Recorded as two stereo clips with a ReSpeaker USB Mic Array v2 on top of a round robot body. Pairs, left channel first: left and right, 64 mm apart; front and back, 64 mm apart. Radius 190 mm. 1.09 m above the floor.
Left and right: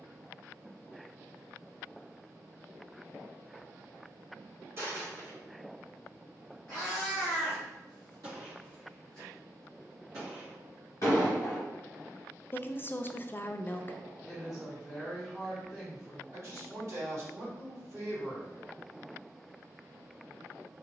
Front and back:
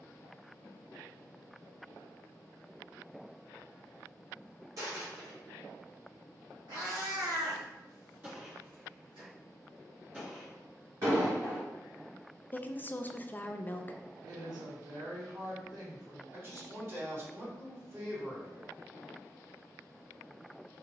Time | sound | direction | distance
4.8 | a dropped coin | 145° right | 1.1 m
6.7 | a cat meowing | 170° left | 0.6 m
8.2 | a gunshot | 115° right | 1.8 m
11.0 | an explosion | 130° left | 1.1 m
12.5 | a woman speaking | 50° left | 0.5 m
14.3 | a woman speaking | 175° right | 1.5 m
16.3 | a man speaking | 130° right | 1.7 m